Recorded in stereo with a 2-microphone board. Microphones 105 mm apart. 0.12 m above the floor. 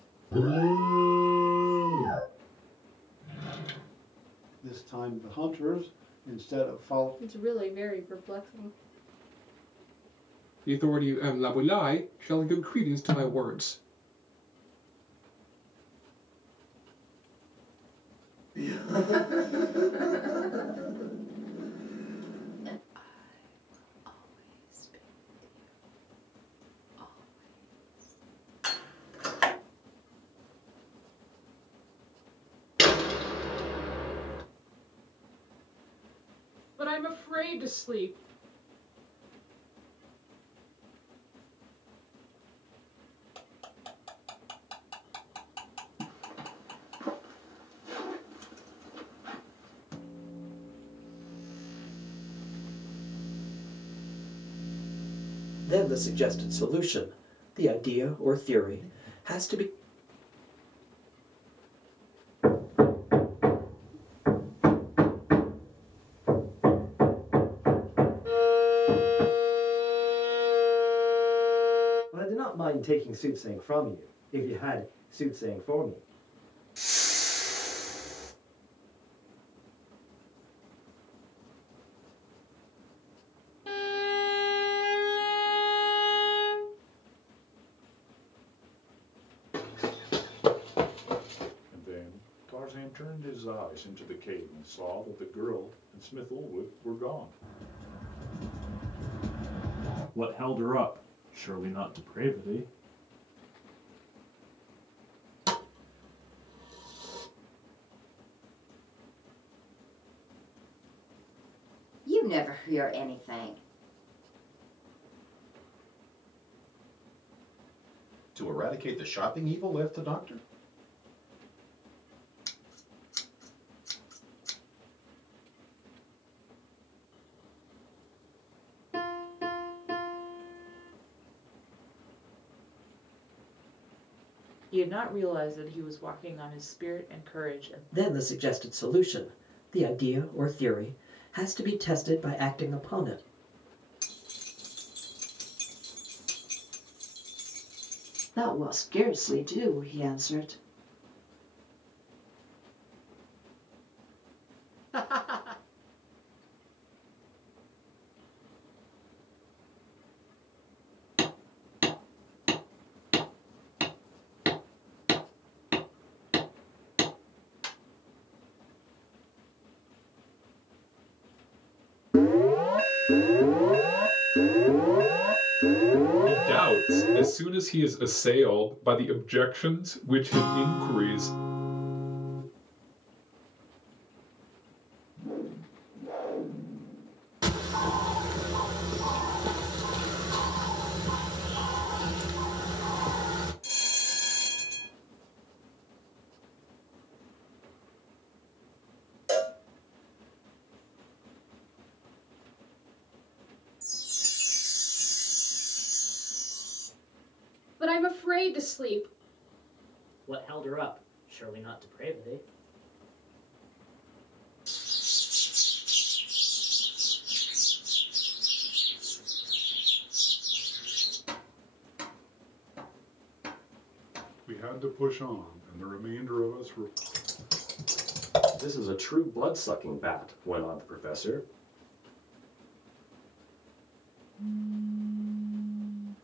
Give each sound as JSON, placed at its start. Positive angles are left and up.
{"t": 0.3, "sound": "an alarm", "side_deg": 25, "distance_m": 1.9}
{"t": 3.2, "sound": "a drawer", "side_deg": 30, "distance_m": 1.7}
{"t": 4.6, "sound": "a man speaking", "side_deg": 40, "distance_m": 1.8}
{"t": 7.2, "sound": "a woman speaking", "side_deg": 5, "distance_m": 1.6}
{"t": 10.7, "sound": "a man speaking", "side_deg": 20, "distance_m": 1.4}
{"t": 13.1, "sound": "a snare drum", "side_deg": 45, "distance_m": 0.8}
{"t": 18.6, "sound": "laughter", "side_deg": 40, "distance_m": 1.8}
{"t": 22.9, "sound": "whispering", "side_deg": -20, "distance_m": 1.1}
{"t": 28.6, "sound": "a door slam", "side_deg": -5, "distance_m": 1.1}
{"t": 32.8, "sound": "a door slam", "side_deg": 5, "distance_m": 1.2}
{"t": 36.8, "sound": "a woman speaking", "side_deg": -15, "distance_m": 1.5}
{"t": 43.4, "sound": "cutlery clinking", "side_deg": 60, "distance_m": 1.4}
{"t": 46.0, "sound": "a zipper", "side_deg": -30, "distance_m": 1.2}
{"t": 49.9, "sound": "a microwave", "side_deg": 25, "distance_m": 2.0}
{"t": 55.7, "sound": "a man speaking", "side_deg": 40, "distance_m": 1.6}
{"t": 58.6, "sound": "breathing", "side_deg": 40, "distance_m": 2.0}
{"t": 62.4, "sound": "hammering", "side_deg": 20, "distance_m": 1.7}
{"t": 68.2, "sound": "a violin", "side_deg": -20, "distance_m": 0.6}
{"t": 72.1, "sound": "a man speaking", "side_deg": 20, "distance_m": 1.4}
{"t": 76.8, "sound": "a whoosh", "side_deg": 0, "distance_m": 0.6}
{"t": 83.7, "sound": "a violin", "side_deg": 70, "distance_m": 1.0}
{"t": 89.5, "sound": "running footsteps", "side_deg": 20, "distance_m": 0.6}
{"t": 91.7, "sound": "a man speaking", "side_deg": 25, "distance_m": 1.4}
{"t": 97.4, "sound": "a rattle", "side_deg": 35, "distance_m": 1.6}
{"t": 100.2, "sound": "a man speaking", "side_deg": -30, "distance_m": 1.6}
{"t": 105.5, "sound": "a thud", "side_deg": -45, "distance_m": 0.5}
{"t": 112.1, "sound": "a woman speaking", "side_deg": 40, "distance_m": 1.4}
{"t": 118.3, "sound": "a man speaking", "side_deg": -5, "distance_m": 1.4}
{"t": 122.5, "sound": "scissors", "side_deg": 30, "distance_m": 0.5}
{"t": 128.9, "sound": "a piano", "side_deg": -20, "distance_m": 0.8}
{"t": 134.7, "sound": "a woman speaking", "side_deg": 0, "distance_m": 1.2}
{"t": 137.9, "sound": "a man speaking", "side_deg": 30, "distance_m": 1.5}
{"t": 144.0, "sound": "keys jangling", "side_deg": 45, "distance_m": 1.1}
{"t": 148.4, "sound": "a woman speaking", "side_deg": 20, "distance_m": 1.4}
{"t": 154.9, "sound": "laughter", "side_deg": 5, "distance_m": 1.1}
{"t": 161.2, "sound": "hammering", "side_deg": -20, "distance_m": 0.8}
{"t": 167.6, "sound": "a ringtone", "side_deg": 50, "distance_m": 1.6}
{"t": 172.1, "sound": "an alarm", "side_deg": 10, "distance_m": 2.0}
{"t": 176.3, "sound": "a man speaking", "side_deg": 0, "distance_m": 1.3}
{"t": 180.3, "sound": "a guitar", "side_deg": -45, "distance_m": 0.9}
{"t": 185.2, "sound": "a whoosh", "side_deg": 25, "distance_m": 2.0}
{"t": 187.4, "sound": "a bird", "side_deg": -40, "distance_m": 0.5}
{"t": 193.6, "sound": "a bell", "side_deg": 30, "distance_m": 2.0}
{"t": 199.3, "sound": "a cowbell", "side_deg": -30, "distance_m": 0.9}
{"t": 203.8, "sound": "a chime", "side_deg": 30, "distance_m": 0.5}
{"t": 207.8, "sound": "a woman speaking", "side_deg": 0, "distance_m": 1.5}
{"t": 210.3, "sound": "a man speaking", "side_deg": 15, "distance_m": 1.5}
{"t": 214.7, "sound": "a bird", "side_deg": 30, "distance_m": 1.4}
{"t": 221.3, "sound": "tapping", "side_deg": -10, "distance_m": 0.7}
{"t": 224.5, "sound": "a man speaking", "side_deg": -20, "distance_m": 1.3}
{"t": 227.0, "sound": "scissors", "side_deg": 50, "distance_m": 1.7}
{"t": 228.6, "sound": "a man speaking", "side_deg": 30, "distance_m": 1.3}
{"t": 234.4, "sound": "a pop", "side_deg": -15, "distance_m": 0.7}